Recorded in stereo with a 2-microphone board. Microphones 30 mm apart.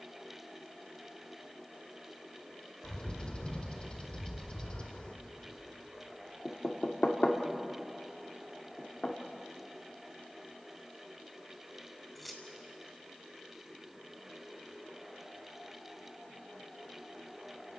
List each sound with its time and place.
2.8 s a bird: 35° left (ahead or behind), 2 m
6.5 s knocking: 50° left (ahead or behind), 1.8 m
12.2 s keys jangling: centre (ahead or behind), 3 m